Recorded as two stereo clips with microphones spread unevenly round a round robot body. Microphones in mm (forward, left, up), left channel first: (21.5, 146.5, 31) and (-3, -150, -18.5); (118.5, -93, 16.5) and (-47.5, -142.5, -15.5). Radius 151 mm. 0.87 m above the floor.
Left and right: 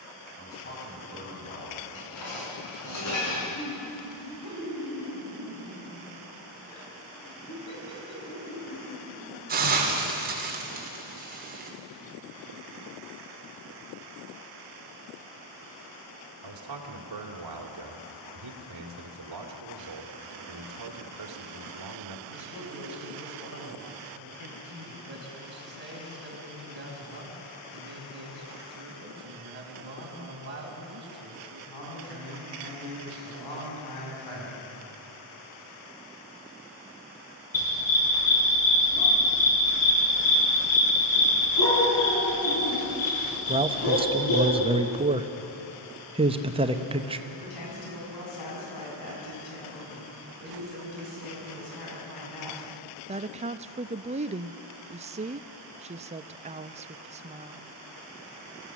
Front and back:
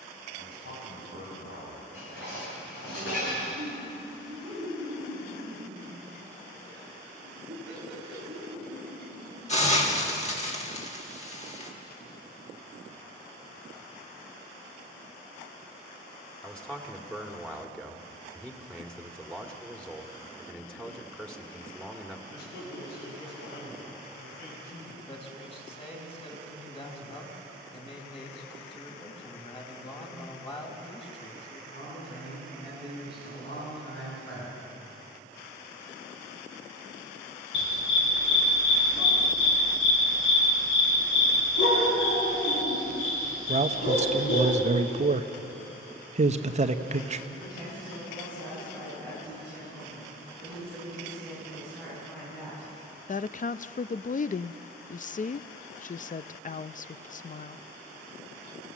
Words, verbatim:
I was talking to Bert a while ago, and he claims that it's a logical result if an intelligent person thinks long enough. That's good. That's good. What's going on now? Okay. But strange to say, instead of thinking down to nothing, they made Davis picture a butcher grabbing bark on a wild goose tree. Okay, maybe this is a long time coming. Ralph Preston was very poor. His pathetic picture. The Texas looked well satisfied back to the temple. It was simply sick, and it's hard to find that. That accounts for the bleeding, you see, she said to Alice with a smile.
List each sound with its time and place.
0.4 s a man speaking: 30° left, 6 m; by 1.8 s 45° left, 5 m
1.9 s dishes clattering: 50° left, 7.5 m
3.5 s laughter: 120° left, 5.5 m
9.5 s a hiss: 35° right, 3 m
16.4 s a man speaking: 70° right, 2.5 m
22.3 s a man speaking: 40° left, 6.5 m
25.1 s a man speaking: 40° right, 4.5 m
31.7 s a man speaking: 85° left, 8.5 m
37.5 s a dog barking: 45° left, 8 m
43.5 s a man speaking: 155° right, 0.8 m
47.3 s a woman speaking: 105° left, 7.5 m
53.1 s a woman speaking: 35° right, 0.5 m